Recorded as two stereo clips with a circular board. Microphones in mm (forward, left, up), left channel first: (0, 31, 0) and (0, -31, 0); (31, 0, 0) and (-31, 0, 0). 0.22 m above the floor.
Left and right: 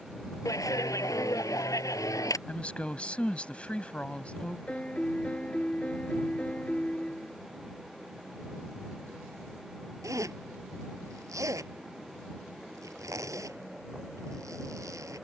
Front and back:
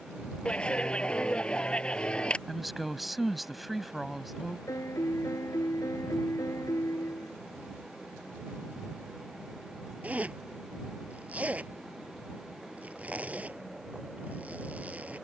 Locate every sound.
0.5 s a clap: 75° left
2.5 s a woman speaking: 95° left
4.7 s a piano: 20° left
10.0 s a zipper: 115° right